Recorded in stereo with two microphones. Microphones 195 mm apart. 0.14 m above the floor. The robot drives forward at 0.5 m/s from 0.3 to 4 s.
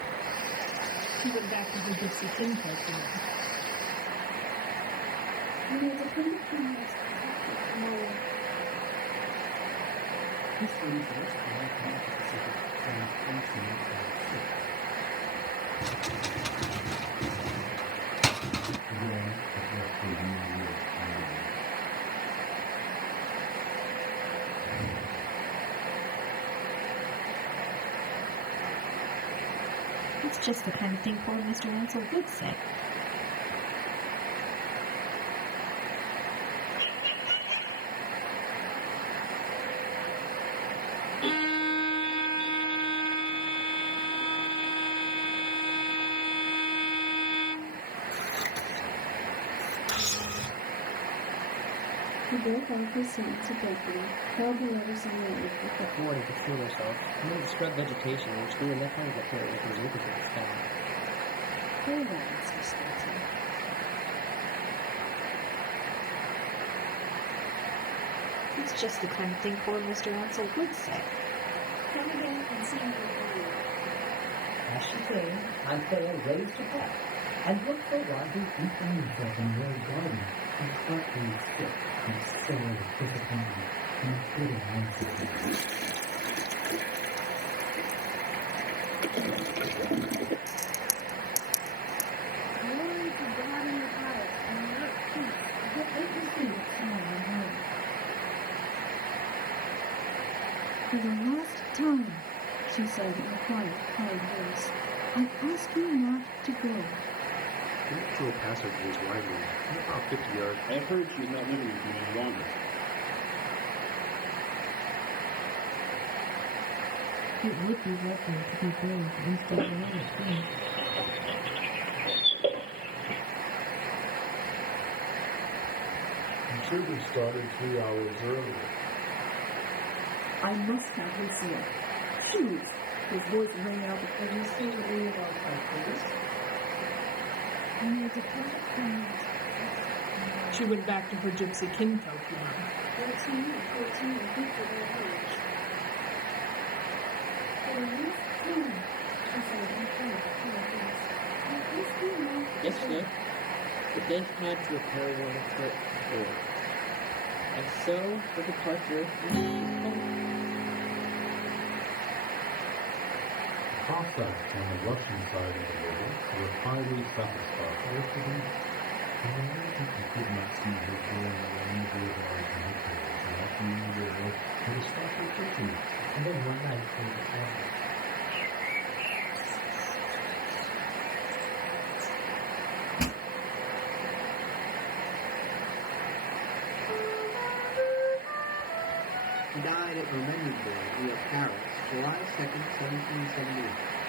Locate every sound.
1.2 s a woman speaking: 40° left (ahead or behind), 1.5 m
5.7 s a woman speaking: 60° right (ahead or behind), 6 m
10.6 s a man speaking: 55° right (ahead or behind), 4 m
15.8 s a rattle: 5° right (ahead or behind), 0.6 m
18.9 s a man speaking: 45° right (ahead or behind), 5 m
24.6 s a whoosh: 45° right (ahead or behind), 6 m
30.2 s a woman speaking: 30° right (ahead or behind), 1.3 m
36.8 s laughter: 15° left (ahead or behind), 1.8 m
41.2 s a violin: 25° left (ahead or behind), 0.6 m
48.1 s scissors: 60° left (ahead or behind), 1.2 m
49.9 s a camera shutter: 30° right (ahead or behind), 7.5 m
52.3 s a woman speaking: 45° left (ahead or behind), 5 m
55.6 s a man speaking: 30° left (ahead or behind), 1.7 m
61.9 s a woman speaking: centre (ahead or behind), 3.5 m
68.6 s a woman speaking: 5° right (ahead or behind), 1.6 m
71.9 s a woman speaking: 30° left (ahead or behind), 4.5 m
74.7 s a man speaking: 35° right (ahead or behind), 4 m
78.6 s a man speaking: 30° right (ahead or behind), 4.5 m
85.0 s a toilet flushing: 60° right (ahead or behind), 0.5 m
90.5 s a crack: 20° left (ahead or behind), 1.2 m
92.6 s a woman speaking: 10° right (ahead or behind), 2.5 m
95.9 s a woman speaking: 45° right (ahead or behind), 4.5 m
100.9 s a woman speaking: 20° left (ahead or behind), 1.3 m
107.9 s a man speaking: 5° left (ahead or behind), 1.8 m
110.7 s a man speaking: 40° left (ahead or behind), 3.5 m
117.4 s a woman speaking: 40° right (ahead or behind), 1.4 m
119.5 s a squeak: 40° right (ahead or behind), 2.5 m
126.5 s a man speaking: 30° right (ahead or behind), 4.5 m
130.4 s a woman speaking: 10° left (ahead or behind), 2.5 m
134.2 s a woman speaking: 30° right (ahead or behind), 5.5 m
137.8 s a woman speaking: 35° right (ahead or behind), 2 m
140.5 s a woman speaking: 30° left (ahead or behind), 1.5 m
143.0 s a woman speaking: 40° left (ahead or behind), 1.9 m
147.7 s a woman speaking: 25° right (ahead or behind), 5 m
152.6 s a man speaking: centre (ahead or behind), 4 m
159.3 s a guitar: 30° left (ahead or behind), 2.5 m
163.7 s a man speaking: 10° right (ahead or behind), 5 m
167.8 s a man speaking: 20° right (ahead or behind), 5.5 m
170.0 s a man speaking: 50° right (ahead or behind), 6.5 m
176.2 s a man speaking: 25° right (ahead or behind), 8.5 m
178.3 s a bird: 55° right (ahead or behind), 2.5 m
183.0 s a pop: 45° left (ahead or behind), 3.5 m
186.9 s a flute: 20° left (ahead or behind), 1.9 m
189.5 s a man speaking: 45° left (ahead or behind), 1.6 m